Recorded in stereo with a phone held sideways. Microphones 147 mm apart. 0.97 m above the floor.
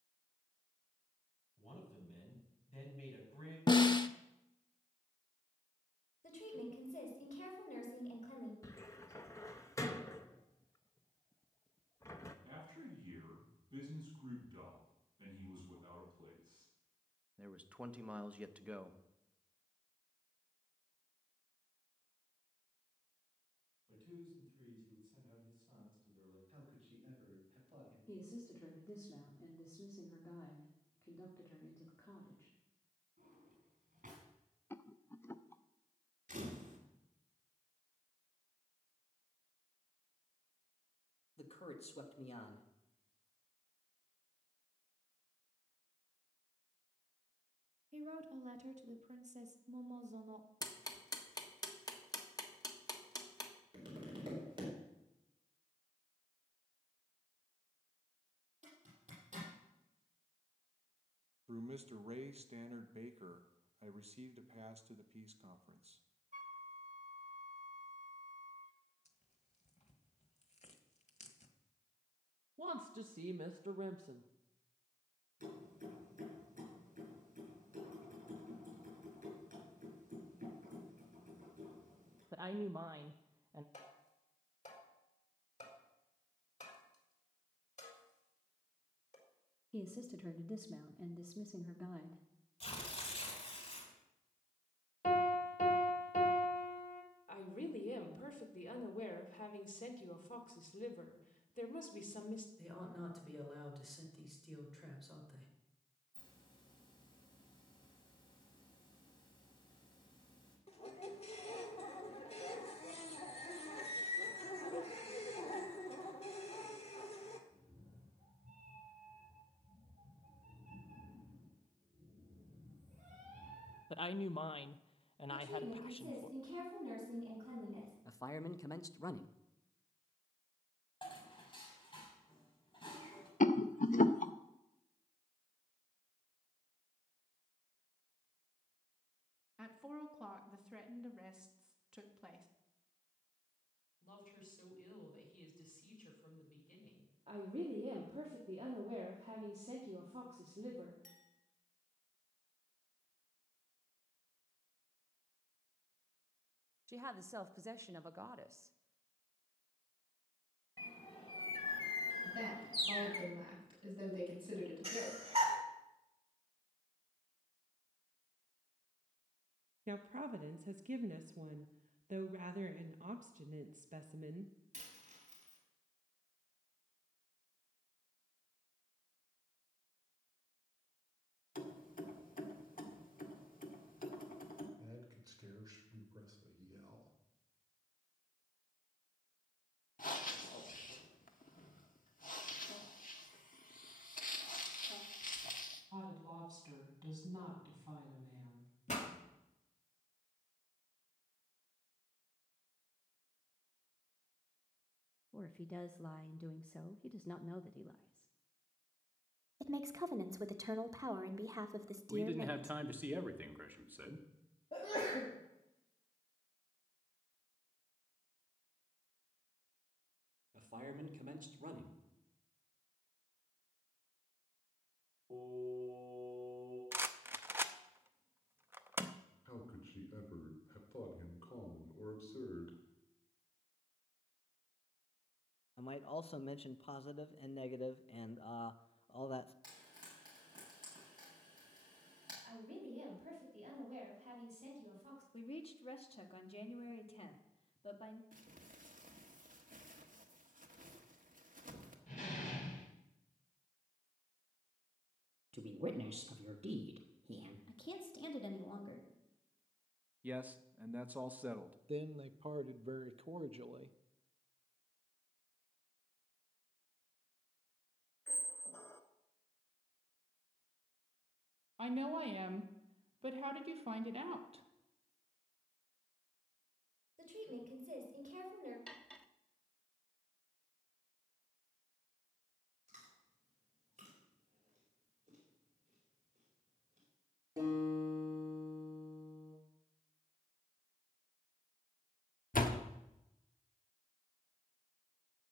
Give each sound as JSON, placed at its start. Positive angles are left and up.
{"t": 1.6, "sound": "a man speaking", "side_deg": 55, "distance_m": 5.5}
{"t": 3.7, "sound": "a snare drum", "side_deg": 30, "distance_m": 0.7}
{"t": 6.2, "sound": "a woman speaking", "side_deg": 65, "distance_m": 4.0}
{"t": 8.6, "sound": "a cupboard door", "side_deg": 25, "distance_m": 0.9}
{"t": 12.4, "sound": "a man speaking", "side_deg": -35, "distance_m": 7.5}
{"t": 17.4, "sound": "a man speaking", "side_deg": -10, "distance_m": 0.8}
{"t": 23.9, "sound": "a man speaking", "side_deg": -35, "distance_m": 8.5}
{"t": 26.5, "sound": "a man speaking", "side_deg": -45, "distance_m": 6.0}
{"t": 28.1, "sound": "a woman speaking", "side_deg": 20, "distance_m": 2.5}
{"t": 33.2, "sound": "a drawer", "side_deg": -75, "distance_m": 5.0}
{"t": 34.7, "sound": "a rattle", "side_deg": 20, "distance_m": 0.5}
{"t": 36.3, "sound": "a camera shutter", "side_deg": -65, "distance_m": 2.5}
{"t": 41.4, "sound": "a man speaking", "side_deg": 50, "distance_m": 1.7}
{"t": 47.9, "sound": "a woman speaking", "side_deg": -60, "distance_m": 1.5}
{"t": 50.6, "sound": "ticking", "side_deg": 30, "distance_m": 1.4}
{"t": 53.7, "sound": "tapping", "side_deg": -40, "distance_m": 4.0}
{"t": 58.6, "sound": "a zipper", "side_deg": -55, "distance_m": 6.0}
{"t": 61.5, "sound": "a man speaking", "side_deg": -50, "distance_m": 0.9}
{"t": 66.3, "sound": "a flute", "side_deg": -65, "distance_m": 1.0}
{"t": 69.0, "sound": "tearing paper", "side_deg": 55, "distance_m": 1.4}
{"t": 72.6, "sound": "a woman speaking", "side_deg": -70, "distance_m": 0.7}
{"t": 75.4, "sound": "keys jangling", "side_deg": -70, "distance_m": 6.5}
{"t": 82.3, "sound": "a woman speaking", "side_deg": -25, "distance_m": 0.6}
{"t": 83.7, "sound": "tapping", "side_deg": 60, "distance_m": 4.0}
{"t": 89.7, "sound": "a woman speaking", "side_deg": 0, "distance_m": 1.0}
{"t": 92.6, "sound": "tearing paper", "side_deg": 50, "distance_m": 4.0}
{"t": 95.0, "sound": "a piano", "side_deg": 75, "distance_m": 2.5}
{"t": 97.3, "sound": "a woman speaking", "side_deg": 70, "distance_m": 2.5}
{"t": 102.6, "sound": "a man speaking", "side_deg": 0, "distance_m": 4.0}
{"t": 106.1, "sound": "a hiss", "side_deg": 35, "distance_m": 4.5}
{"t": 110.7, "sound": "a squeak", "side_deg": 45, "distance_m": 1.4}
{"t": 117.5, "sound": "a cat meowing", "side_deg": -60, "distance_m": 5.5}
{"t": 123.9, "sound": "a woman speaking", "side_deg": 45, "distance_m": 0.5}
{"t": 125.3, "sound": "a woman speaking", "side_deg": -35, "distance_m": 8.5}
{"t": 128.1, "sound": "a man speaking", "side_deg": 25, "distance_m": 0.6}
{"t": 131.0, "sound": "dishes clattering", "side_deg": 35, "distance_m": 5.0}
{"t": 133.4, "sound": "a rattle", "side_deg": 70, "distance_m": 0.6}
{"t": 139.6, "sound": "a woman speaking", "side_deg": -5, "distance_m": 1.4}
{"t": 144.0, "sound": "a woman speaking", "side_deg": 75, "distance_m": 5.0}
{"t": 147.3, "sound": "a woman speaking", "side_deg": -50, "distance_m": 1.8}
{"t": 151.0, "sound": "a clink", "side_deg": 70, "distance_m": 4.0}
{"t": 156.9, "sound": "a woman speaking", "side_deg": -20, "distance_m": 0.6}
{"t": 160.8, "sound": "a bird", "side_deg": 40, "distance_m": 2.5}
{"t": 162.2, "sound": "a woman speaking", "side_deg": -40, "distance_m": 8.0}
{"t": 164.8, "sound": "breathing", "side_deg": -45, "distance_m": 2.5}
{"t": 169.9, "sound": "a woman speaking", "side_deg": -65, "distance_m": 0.7}
{"t": 174.7, "sound": "a dropped coin", "side_deg": -60, "distance_m": 3.5}
{"t": 181.6, "sound": "keys jangling", "side_deg": 80, "distance_m": 1.6}
{"t": 184.8, "sound": "a man speaking", "side_deg": -30, "distance_m": 3.0}
{"t": 190.0, "sound": "breathing", "side_deg": 75, "distance_m": 1.3}
{"t": 195.9, "sound": "a woman speaking", "side_deg": -30, "distance_m": 7.5}
{"t": 198.9, "sound": "a pop", "side_deg": 55, "distance_m": 2.5}
{"t": 205.3, "sound": "a woman speaking", "side_deg": 10, "distance_m": 0.6}
{"t": 209.6, "sound": "a woman speaking", "side_deg": -25, "distance_m": 1.0}
{"t": 212.1, "sound": "a man speaking", "side_deg": -10, "distance_m": 1.1}
{"t": 214.7, "sound": "a sneeze", "side_deg": 40, "distance_m": 2.0}
{"t": 220.5, "sound": "a man speaking", "side_deg": -75, "distance_m": 1.7}
{"t": 225.3, "sound": "singing", "side_deg": -30, "distance_m": 7.0}
{"t": 226.9, "sound": "a rattle", "side_deg": -15, "distance_m": 0.6}
{"t": 229.4, "sound": "a man speaking", "side_deg": 45, "distance_m": 2.5}
{"t": 235.8, "sound": "a man speaking", "side_deg": 45, "distance_m": 0.6}
{"t": 239.6, "sound": "frying", "side_deg": -35, "distance_m": 7.5}
{"t": 242.4, "sound": "a woman speaking", "side_deg": -55, "distance_m": 5.5}
{"t": 245.3, "sound": "a woman speaking", "side_deg": 45, "distance_m": 1.5}
{"t": 248.3, "sound": "crumpling", "side_deg": -75, "distance_m": 1.3}
{"t": 252.1, "sound": "a door slam", "side_deg": 70, "distance_m": 3.0}
{"t": 255.5, "sound": "a woman speaking", "side_deg": -50, "distance_m": 1.2}
{"t": 257.7, "sound": "a woman speaking", "side_deg": 35, "distance_m": 1.7}
{"t": 260.2, "sound": "a man speaking", "side_deg": -10, "distance_m": 0.8}
{"t": 261.9, "sound": "a man speaking", "side_deg": -45, "distance_m": 0.6}
{"t": 268.3, "sound": "a squeak", "side_deg": 15, "distance_m": 0.9}
{"t": 271.8, "sound": "a woman speaking", "side_deg": -45, "distance_m": 1.2}
{"t": 277.2, "sound": "a woman speaking", "side_deg": -70, "distance_m": 4.0}
{"t": 278.9, "sound": "cutlery clinking", "side_deg": 5, "distance_m": 1.0}
{"t": 282.9, "sound": "chewing", "side_deg": -60, "distance_m": 5.0}
{"t": 287.6, "sound": "a guitar", "side_deg": -30, "distance_m": 7.5}
{"t": 292.5, "sound": "a door slam", "side_deg": 80, "distance_m": 1.2}